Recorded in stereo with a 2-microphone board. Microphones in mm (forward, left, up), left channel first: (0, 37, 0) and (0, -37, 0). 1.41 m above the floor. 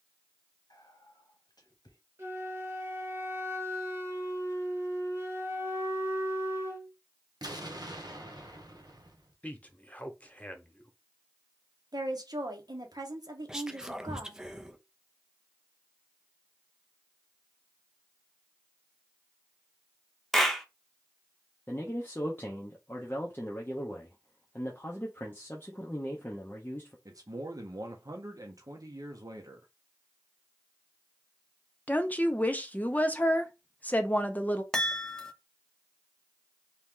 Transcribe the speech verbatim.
Beat me, how can you? There is joy in the presence of the angels of God. The negatives so obtained are developed in the regular way, and the positive prints subsequently made from them are used for... It's more than one hundred twenty years later. Don't you wish you was her? Said one of the little...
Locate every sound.
0.7 s whispering: 75° left (ahead or behind), 0.9 m
2.2 s a flute: 35° right (ahead or behind), 1.3 m
7.4 s an explosion: 80° right, 1.0 m
9.4 s a man speaking: 20° left (ahead or behind), 0.8 m
11.9 s a woman speaking: 70° right (ahead or behind), 0.9 m
13.5 s whispering: 10° right (ahead or behind), 0.6 m
20.3 s a clap: 5° left (ahead or behind), 0.6 m
21.7 s a man speaking: 30° left (ahead or behind), 0.7 m
27.1 s a man speaking: 60° right (ahead or behind), 0.7 m
31.9 s a woman speaking: 25° left (ahead or behind), 0.6 m
34.7 s a chime: 10° left (ahead or behind), 0.5 m